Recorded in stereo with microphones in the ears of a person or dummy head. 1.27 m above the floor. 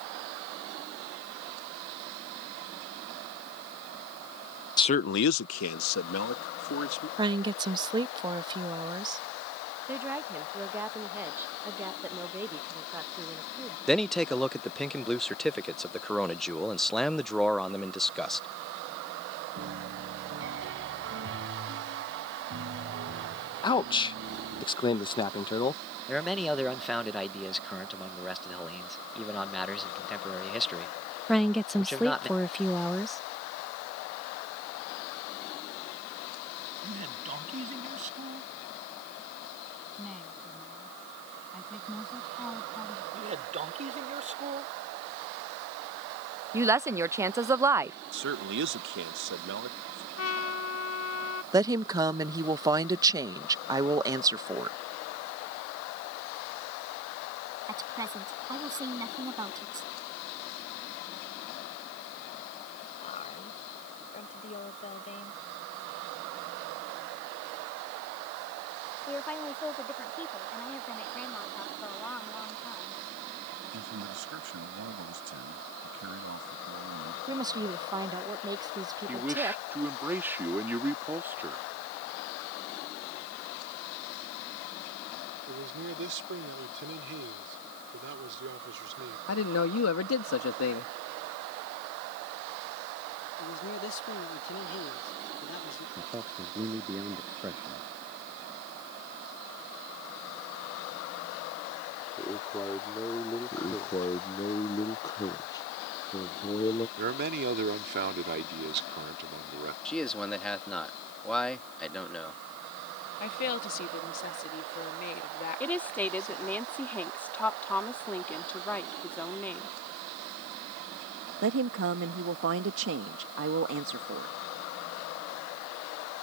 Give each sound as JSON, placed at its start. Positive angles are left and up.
{"t": 4.8, "sound": "a man speaking", "side_deg": 20}
{"t": 7.2, "sound": "a woman speaking", "side_deg": -25}
{"t": 9.9, "sound": "a woman speaking", "side_deg": -10}
{"t": 13.9, "sound": "a man speaking", "side_deg": 5}
{"t": 19.6, "sound": "a piano", "side_deg": -70}
{"t": 23.6, "sound": "a man speaking", "side_deg": 25}
{"t": 26.1, "sound": "a man speaking", "side_deg": 0}
{"t": 31.3, "sound": "a woman speaking", "side_deg": 0}
{"t": 36.8, "sound": "a man speaking", "side_deg": -40}
{"t": 40.0, "sound": "a woman speaking", "side_deg": 0}
{"t": 43.1, "sound": "a man speaking", "side_deg": -35}
{"t": 46.5, "sound": "a woman speaking", "side_deg": -15}
{"t": 48.1, "sound": "a man speaking", "side_deg": -65}
{"t": 50.2, "sound": "a trumpet", "side_deg": 80}
{"t": 51.5, "sound": "a woman speaking", "side_deg": -20}
{"t": 57.7, "sound": "a woman speaking", "side_deg": -20}
{"t": 63.0, "sound": "a woman speaking", "side_deg": 40}
{"t": 69.1, "sound": "a woman speaking", "side_deg": 10}
{"t": 73.7, "sound": "a man speaking", "side_deg": -75}
{"t": 77.3, "sound": "a woman speaking", "side_deg": -15}
{"t": 79.1, "sound": "a man speaking", "side_deg": -10}
{"t": 85.5, "sound": "a man speaking", "side_deg": -70}
{"t": 89.3, "sound": "a man speaking", "side_deg": 85}
{"t": 93.4, "sound": "a man speaking", "side_deg": 65}
{"t": 96.0, "sound": "a man speaking", "side_deg": -15}
{"t": 102.2, "sound": "a man speaking", "side_deg": 10}
{"t": 103.5, "sound": "a man speaking", "side_deg": 20}
{"t": 107.0, "sound": "a man speaking", "side_deg": -55}
{"t": 109.8, "sound": "a man speaking", "side_deg": 5}
{"t": 113.2, "sound": "a woman speaking", "side_deg": 45}
{"t": 115.6, "sound": "a woman speaking", "side_deg": 10}
{"t": 121.4, "sound": "a woman speaking", "side_deg": -70}